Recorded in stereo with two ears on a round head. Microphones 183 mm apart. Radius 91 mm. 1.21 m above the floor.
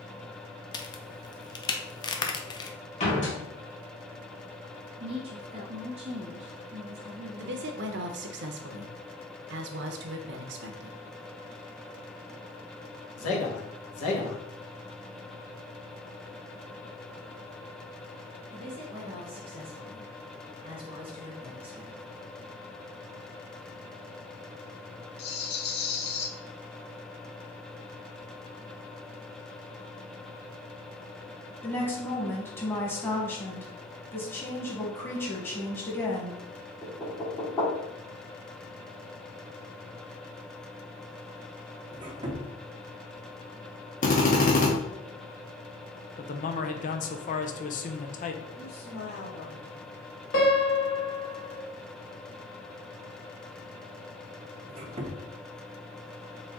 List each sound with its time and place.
0.7 s a crack: 20° left (ahead or behind), 0.5 m
3.0 s a door slam: 35° left (ahead or behind), 1.9 m
5.0 s a woman speaking: 30° right (ahead or behind), 0.7 m
7.4 s a woman speaking: 55° right (ahead or behind), 0.7 m
13.2 s a man speaking: 80° left, 1.3 m
18.5 s a woman speaking: 25° right (ahead or behind), 1.4 m
25.2 s a rattle: 50° left (ahead or behind), 0.6 m
31.6 s a woman speaking: 10° left (ahead or behind), 1.1 m
36.8 s knocking: 15° left (ahead or behind), 2 m
41.9 s a squeak: 20° right (ahead or behind), 0.7 m
44.0 s a drill: 40° left (ahead or behind), 1.2 m
46.2 s a man speaking: 40° left (ahead or behind), 0.6 m
48.5 s a woman speaking: 50° left (ahead or behind), 2.0 m
50.3 s a piano: 65° left (ahead or behind), 1.1 m
54.7 s a squeak: 30° right (ahead or behind), 0.6 m